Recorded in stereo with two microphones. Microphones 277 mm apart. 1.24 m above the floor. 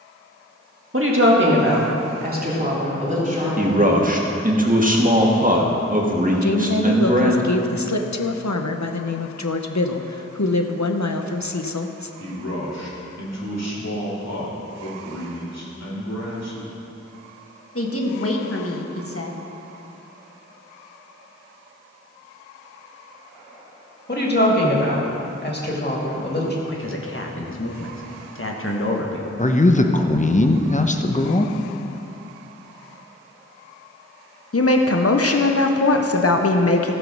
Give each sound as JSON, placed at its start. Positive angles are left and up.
{"t": 0.9, "sound": "a woman speaking", "side_deg": -50, "distance_m": 1.8}
{"t": 3.6, "sound": "a man speaking", "side_deg": -30, "distance_m": 1.4}
{"t": 6.4, "sound": "a woman speaking", "side_deg": 80, "distance_m": 0.8}
{"t": 12.2, "sound": "a man speaking", "side_deg": 70, "distance_m": 3.0}
{"t": 17.8, "sound": "a woman speaking", "side_deg": 55, "distance_m": 1.3}
{"t": 24.1, "sound": "a woman speaking", "side_deg": 40, "distance_m": 2.0}
{"t": 26.7, "sound": "a man speaking", "side_deg": 50, "distance_m": 1.4}
{"t": 29.4, "sound": "a man speaking", "side_deg": 25, "distance_m": 0.7}
{"t": 34.5, "sound": "a woman speaking", "side_deg": 55, "distance_m": 0.7}